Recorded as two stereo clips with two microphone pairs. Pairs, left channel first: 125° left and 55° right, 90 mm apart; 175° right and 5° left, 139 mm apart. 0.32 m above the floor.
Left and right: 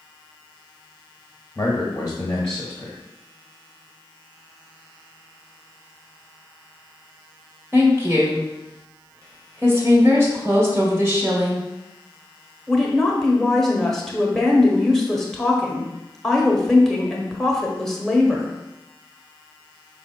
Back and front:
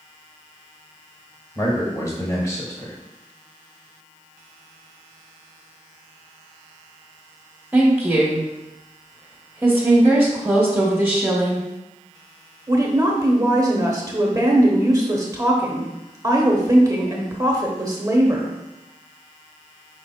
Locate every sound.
1.6 s a man speaking: 150° left, 1.1 m
7.7 s a woman speaking: 50° right, 1.4 m
12.7 s a woman speaking: 40° left, 0.9 m